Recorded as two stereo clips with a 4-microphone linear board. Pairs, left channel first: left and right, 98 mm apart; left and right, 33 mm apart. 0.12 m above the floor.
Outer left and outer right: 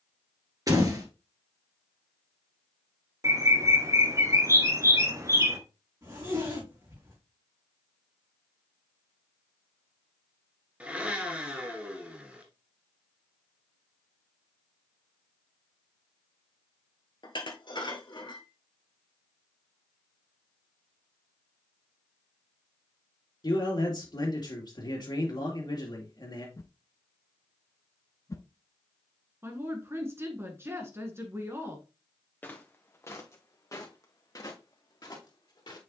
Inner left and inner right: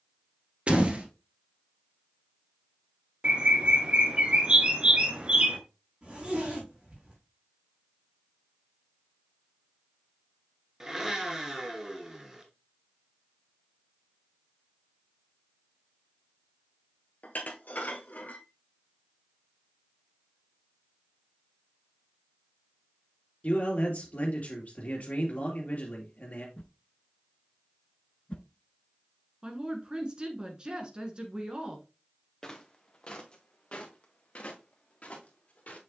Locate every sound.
0.7 s a door slam: 40° right (ahead or behind), 1.8 m
3.2 s a bird: 30° right (ahead or behind), 1.3 m
6.0 s a zipper: 30° right (ahead or behind), 4.5 m
10.8 s a blender: 15° right (ahead or behind), 1.6 m
17.2 s dishes clattering: 50° left (ahead or behind), 1.4 m
23.4 s a man speaking: 45° left (ahead or behind), 2.5 m
26.6 s a whoosh: 35° left (ahead or behind), 0.6 m
29.4 s a woman speaking: 25° right (ahead or behind), 1.5 m
32.4 s footsteps: 20° left (ahead or behind), 1.3 m; by 35.8 s 45° left (ahead or behind), 3 m